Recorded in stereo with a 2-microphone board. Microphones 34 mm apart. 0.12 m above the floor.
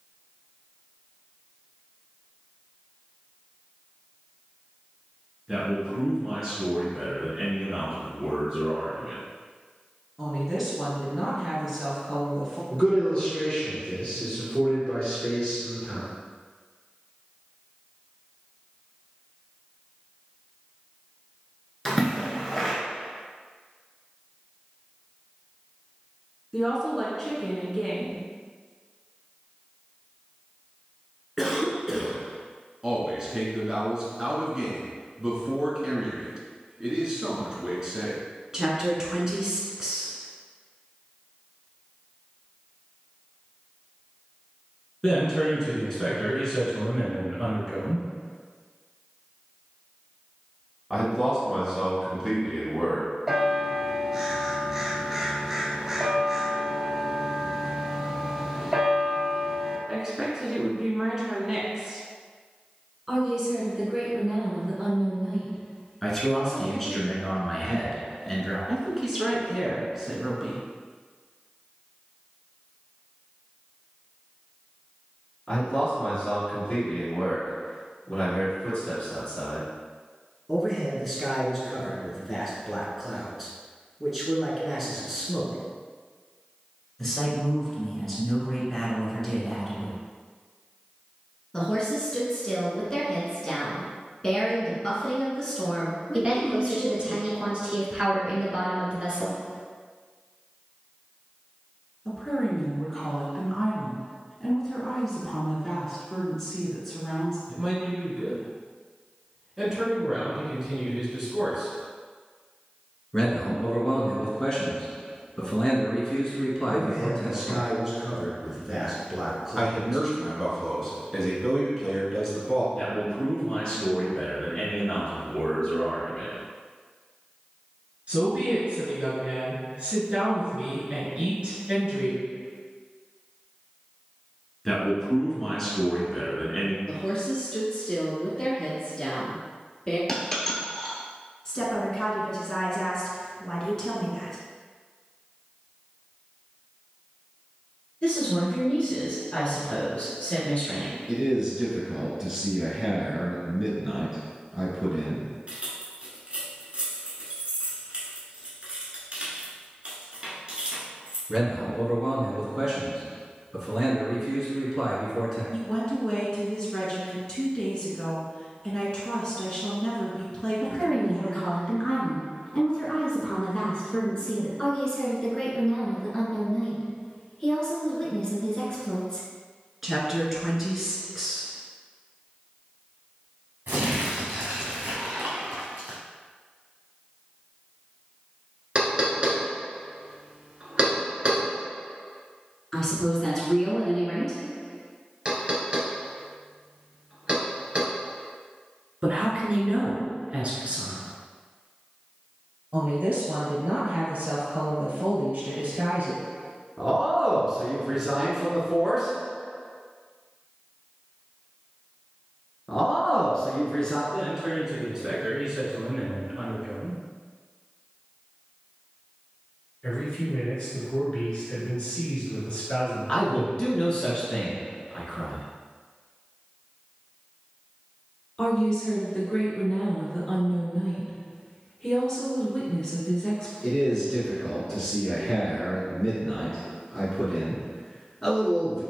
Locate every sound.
5.5 s a man speaking: 10° right (ahead or behind), 1.8 m
10.2 s a woman speaking: 5° right (ahead or behind), 1.5 m
12.7 s a man speaking: 25° left (ahead or behind), 1.9 m
21.9 s a splash: 10° left (ahead or behind), 1.1 m
26.5 s a woman speaking: centre (ahead or behind), 1.1 m
31.4 s a cough: 5° right (ahead or behind), 1.1 m
32.8 s a man speaking: 20° right (ahead or behind), 1.2 m
38.5 s a woman speaking: 20° right (ahead or behind), 1.1 m
45.0 s a man speaking: 10° left (ahead or behind), 1.3 m
50.9 s a man speaking: 5° right (ahead or behind), 1.4 m
53.3 s a bell: 10° right (ahead or behind), 0.6 m
59.9 s a woman speaking: 15° right (ahead or behind), 1.1 m
63.1 s a woman speaking: 20° right (ahead or behind), 1.6 m
66.0 s a man speaking: 10° left (ahead or behind), 1.1 m
68.7 s a woman speaking: 10° right (ahead or behind), 1.2 m
75.5 s a man speaking: 30° left (ahead or behind), 1.8 m
80.5 s a man speaking: centre (ahead or behind), 1.1 m
87.0 s a man speaking: 10° left (ahead or behind), 1.4 m
91.5 s a woman speaking: 20° left (ahead or behind), 1.1 m
96.1 s a woman speaking: 35° right (ahead or behind), 1.5 m
102.0 s a woman speaking: 10° left (ahead or behind), 1.5 m
107.5 s a man speaking: 15° right (ahead or behind), 1.4 m
113.1 s a man speaking: 25° left (ahead or behind), 1.1 m
116.7 s a man speaking: 5° right (ahead or behind), 1.3 m
119.5 s a man speaking: centre (ahead or behind), 1.3 m
122.8 s a man speaking: 15° left (ahead or behind), 1.9 m
128.1 s a woman speaking: 40° right (ahead or behind), 2.0 m
134.7 s a man speaking: 15° left (ahead or behind), 1.1 m
136.9 s a woman speaking: 20° left (ahead or behind), 1.3 m
140.1 s a dropped coin: 20° left (ahead or behind), 1.1 m
141.4 s a woman speaking: 15° left (ahead or behind), 1.3 m
148.0 s a woman speaking: 35° left (ahead or behind), 2.0 m
151.1 s a man speaking: 15° right (ahead or behind), 1.3 m
155.5 s keys jangling: 35° right (ahead or behind), 1.1 m
161.3 s a man speaking: 5° right (ahead or behind), 1.6 m
165.5 s a woman speaking: 20° left (ahead or behind), 1.1 m
170.6 s a woman speaking: 30° left (ahead or behind), 1.3 m
174.6 s a woman speaking: 20° left (ahead or behind), 1.2 m
179.8 s a woman speaking: 10° right (ahead or behind), 1.3 m
183.7 s crumpling: 80° right, 1.6 m
188.8 s knocking: 35° right (ahead or behind), 1.0 m
192.7 s a woman speaking: 15° left (ahead or behind), 1.4 m
195.2 s knocking: 30° right (ahead or behind), 1.2 m
199.0 s a man speaking: 35° right (ahead or behind), 1.2 m
202.7 s a woman speaking: 50° right (ahead or behind), 1.9 m
206.8 s a man speaking: 5° right (ahead or behind), 1.1 m
212.7 s a man speaking: 20° left (ahead or behind), 1.2 m
214.1 s a man speaking: 20° right (ahead or behind), 1.1 m
219.8 s a man speaking: 35° left (ahead or behind), 1.8 m
223.1 s a man speaking: 25° left (ahead or behind), 1.3 m
228.4 s a woman speaking: 30° left (ahead or behind), 1.5 m
233.6 s a man speaking: 15° left (ahead or behind), 1.7 m